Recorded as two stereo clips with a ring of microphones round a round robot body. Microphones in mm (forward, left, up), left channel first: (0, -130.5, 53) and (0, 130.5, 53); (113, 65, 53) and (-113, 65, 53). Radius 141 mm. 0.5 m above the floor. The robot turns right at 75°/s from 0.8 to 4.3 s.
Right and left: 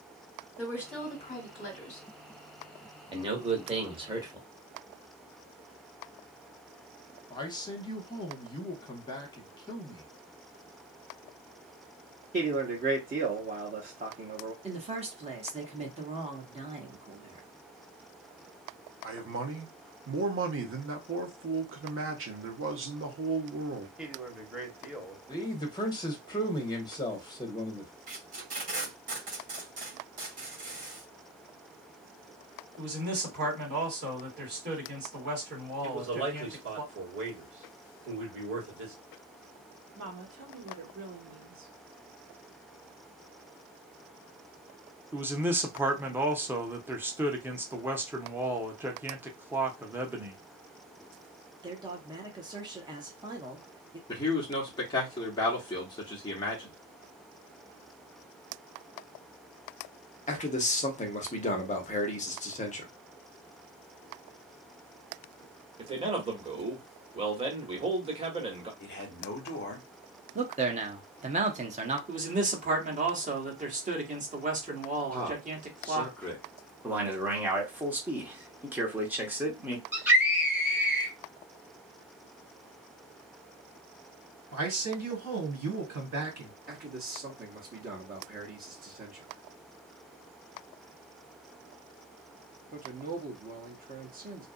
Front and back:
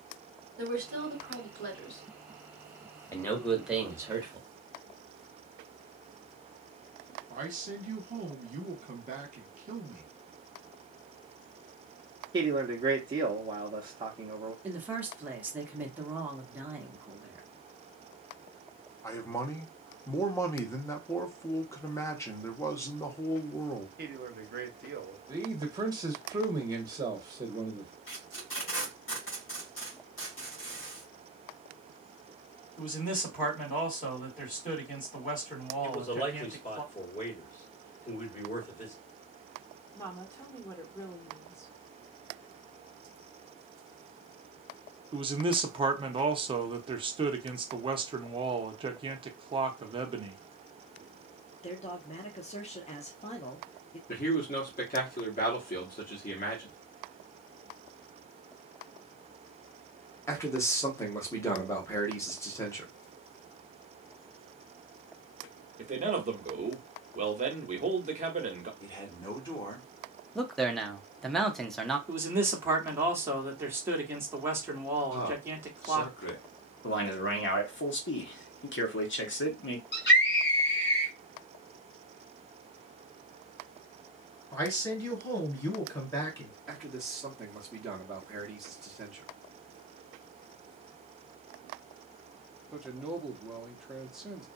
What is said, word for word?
There were still the private letters. And no good thing is hurtful. If I send you home, you will come back and kill me. Katie learned a great deal while us talking over. In the first place, they commit the wrong of dying, Colbert. I have money. More money than that poor fool could imagine there was in the whole world. Katie learned a great deal. The, the prince is pluming himself, said one of the... It was in this apartment also that there stood against the western wall. It was a likely spot for waiters, and would be worth a visit. Mama, tell me what it really means. It was in this apartment also that there stood against the western wall a gigantic clock of ebony. Their dogmatic assertion as final. But here was no spectacular battlefield such as he imagined. After this, something must be done about Paradise's detention. If they none of them go, well then, we hold the cabin and go. It had no door. Look there now. The mountains are not... It was in this apartment also that there stood against the western wall a oh, gigantic clock. So the line is running out at full speed. He carefully checks it. And he... If I send you home, you will come back and... After this, something must be done about Paradise's detention. Such a noble dwelling transcends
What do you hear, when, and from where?
0.6 s a woman speaking: 175° left, 1.8 m; by 2.0 s 95° right, 1.8 m
3.1 s a man speaking: 55° left, 1.1 m; by 4.5 s 145° left, 1.1 m
7.3 s a man speaking: 155° right, 1.0 m
12.3 s a man speaking: 125° left, 0.8 m
14.6 s a woman speaking: 110° left, 1.0 m
19.0 s a man speaking: 75° left, 1.0 m
24.0 s a man speaking: 175° left, 0.8 m
25.3 s a man speaking: 135° right, 0.9 m
28.1 s tape being pulled: 30° left, 1.7 m
32.8 s a man speaking: 50° left, 1.9 m
35.8 s a man speaking: 55° left, 1.6 m
40.0 s a woman speaking: 75° left, 1.3 m
45.1 s a man speaking: 160° left, 0.7 m
51.6 s a man speaking: 30° left, 0.7 m
54.1 s a man speaking: 25° right, 1.0 m
60.3 s a man speaking: 65° right, 0.9 m
65.8 s a man speaking: 145° left, 1.1 m
68.8 s a man speaking: 65° right, 1.0 m
70.3 s a man speaking: 85° left, 0.7 m
72.1 s a man speaking: 110° left, 1.2 m
75.1 s a man speaking: 5° right, 1.0 m
76.8 s a man speaking: 10° left, 1.1 m
79.9 s a scream: 5° left, 1.8 m
84.5 s a man speaking: 75° left, 2 m
86.7 s a man speaking: 95° left, 1.1 m
92.7 s a man speaking: 95° left, 0.9 m